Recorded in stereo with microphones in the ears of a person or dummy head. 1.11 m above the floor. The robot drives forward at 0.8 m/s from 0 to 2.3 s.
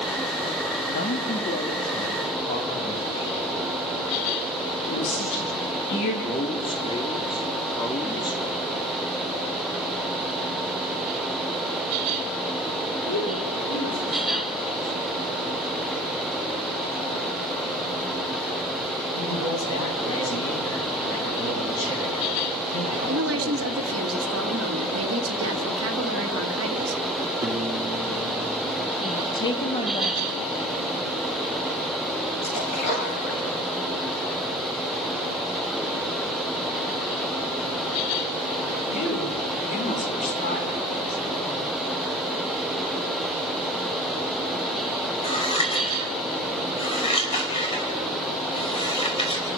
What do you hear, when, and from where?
0.9 s a man speaking: 50° left (ahead or behind), 2.0 m; by 3.8 s 30° left (ahead or behind), 3 m
4.9 s a woman speaking: 65° left (ahead or behind), 2.5 m
6.2 s a man speaking: 30° left (ahead or behind), 3 m
13.0 s a woman speaking: 80° left, 3.5 m
19.1 s a man speaking: 90° left, 7.5 m
23.1 s a woman speaking: 75° right (ahead or behind), 2 m
27.4 s a piano: 15° right (ahead or behind), 1.4 m
29.0 s a woman speaking: 30° left (ahead or behind), 2 m
32.4 s a splash: 65° left (ahead or behind), 9 m
38.9 s a woman speaking: 40° left (ahead or behind), 3.5 m
45.2 s scissors: 30° left (ahead or behind), 4.5 m